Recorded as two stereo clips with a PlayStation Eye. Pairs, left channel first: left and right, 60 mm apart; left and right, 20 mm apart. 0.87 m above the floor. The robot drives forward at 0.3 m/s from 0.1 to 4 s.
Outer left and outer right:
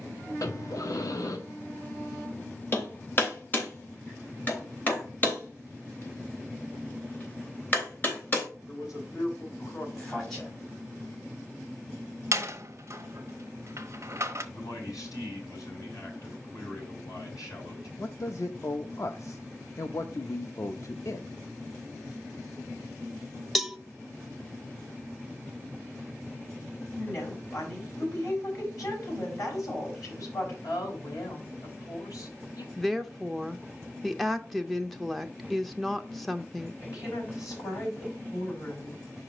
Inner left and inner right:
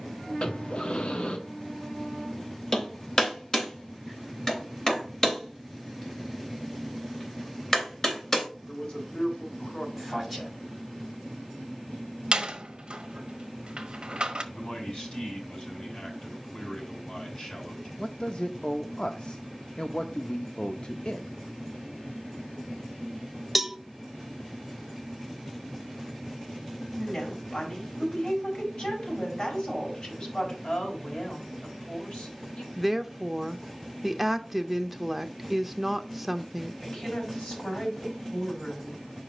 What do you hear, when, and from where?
0.4 s breathing: 65° left (ahead or behind), 1.1 m; by 1.4 s 80° left, 1.0 m
2.7 s hammering: 35° left (ahead or behind), 3 m
8.7 s a man speaking: 70° left (ahead or behind), 4.5 m
10.0 s a man speaking: 10° left (ahead or behind), 3 m
12.3 s a door slam: 50° right (ahead or behind), 0.9 m
14.5 s a man speaking: 65° left (ahead or behind), 5 m
18.0 s a man speaking: 55° left (ahead or behind), 0.6 m
23.6 s a cowbell: centre (ahead or behind), 0.5 m
27.0 s a woman speaking: 75° left (ahead or behind), 4.5 m
30.6 s a woman speaking: 70° left (ahead or behind), 3 m
32.8 s a woman speaking: centre (ahead or behind), 0.6 m
36.8 s a woman speaking: 70° left (ahead or behind), 5 m